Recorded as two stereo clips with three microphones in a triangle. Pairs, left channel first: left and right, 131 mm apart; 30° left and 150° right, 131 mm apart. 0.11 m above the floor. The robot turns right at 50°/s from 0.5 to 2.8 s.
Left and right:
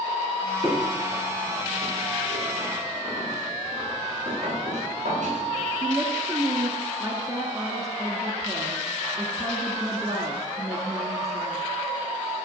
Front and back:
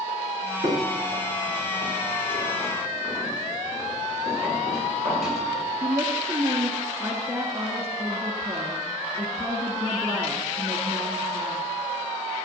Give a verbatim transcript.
He looks to me like that artist Edgar Poe is held with Rabelais to make millions laugh.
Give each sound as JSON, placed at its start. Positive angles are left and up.
{"t": 0.6, "sound": "footsteps", "azimuth_deg": -145, "distance_m": 7.0}
{"t": 5.8, "sound": "a woman speaking", "azimuth_deg": -100, "distance_m": 1.7}